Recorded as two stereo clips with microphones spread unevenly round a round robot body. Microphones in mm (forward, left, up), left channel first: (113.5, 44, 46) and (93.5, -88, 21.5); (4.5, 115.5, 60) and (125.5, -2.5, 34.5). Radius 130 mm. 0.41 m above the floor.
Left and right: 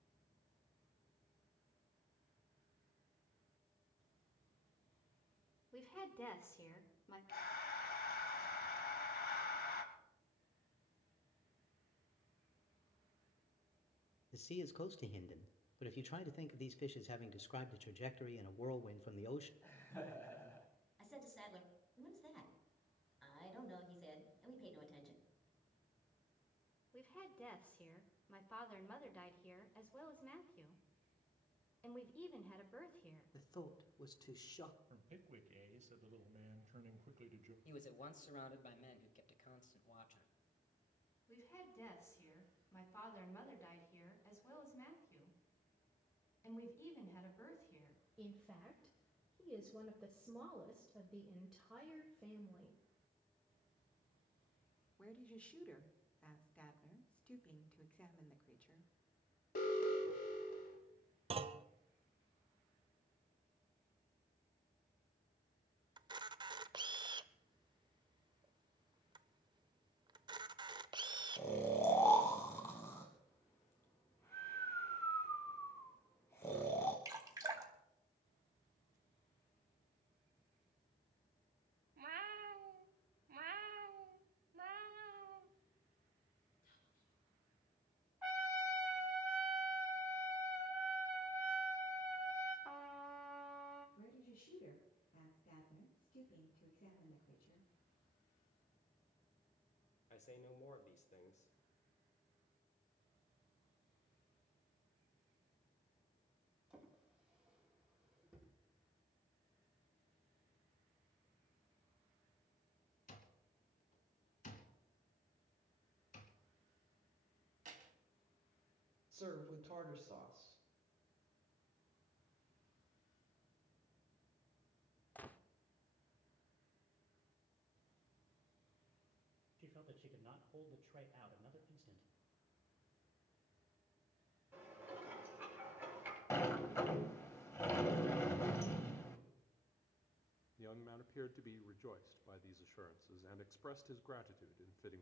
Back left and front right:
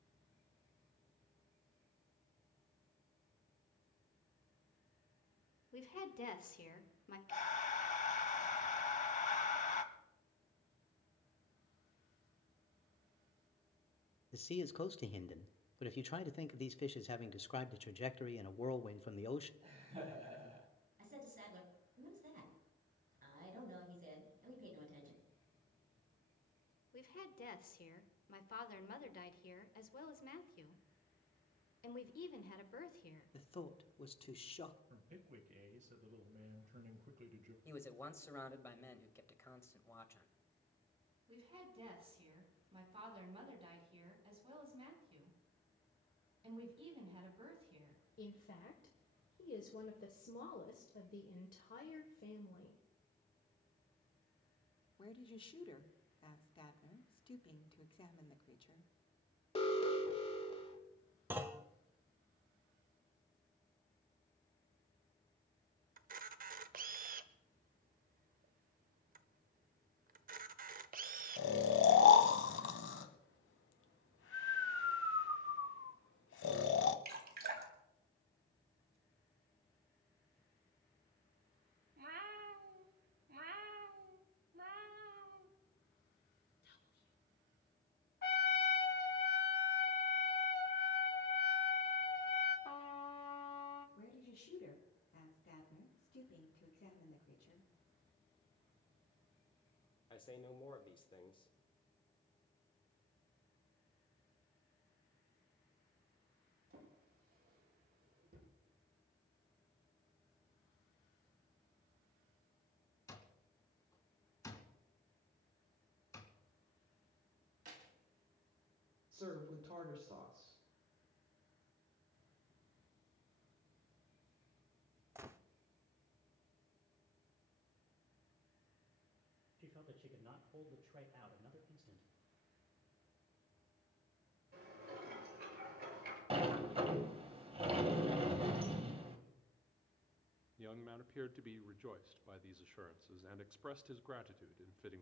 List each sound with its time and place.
5.7 s a woman speaking: straight behind, 1.7 m; by 7.2 s 140° left, 1.7 m
7.3 s breathing: 90° left, 1.3 m
14.3 s a man speaking: 90° left, 0.9 m
19.6 s laughter: 5° left, 6.5 m
21.0 s a woman speaking: 10° right, 8 m
26.9 s a woman speaking: 170° left, 1.4 m
33.3 s a man speaking: 125° left, 1.2 m
34.9 s a man speaking: 85° right, 1.9 m
37.6 s a man speaking: 60° left, 2.0 m
41.3 s a woman speaking: 10° left, 8.5 m
48.2 s a woman speaking: straight behind, 1.4 m
55.0 s a woman speaking: 175° left, 1.3 m
59.5 s an alarm: 80° left, 2.5 m
61.3 s a clunk: 115° right, 0.8 m
66.0 s a camera shutter: 55° right, 0.8 m
71.4 s snoring: 160° left, 0.9 m
77.0 s dripping: 40° right, 3.5 m
82.0 s a cat meowing: 95° right, 0.7 m
86.6 s whispering: 120° left, 5.5 m
88.2 s a trumpet: straight behind, 3 m
92.7 s a trumpet: straight behind, 1.4 m
94.0 s a woman speaking: 115° left, 4.5 m
100.1 s a man speaking: 75° left, 1.2 m
106.7 s a drawer: 15° right, 8 m
113.1 s an alarm clock: 65° left, 3 m
117.7 s keys jangling: 90° right, 3 m
119.1 s a woman speaking: 95° right, 2.5 m
125.2 s a gunshot: 5° right, 0.8 m
129.6 s a man speaking: 95° right, 1.6 m
134.5 s dishes clattering: 25° right, 7 m
136.3 s a sliding door: 5° left, 2.0 m
140.6 s a man speaking: 15° left, 0.8 m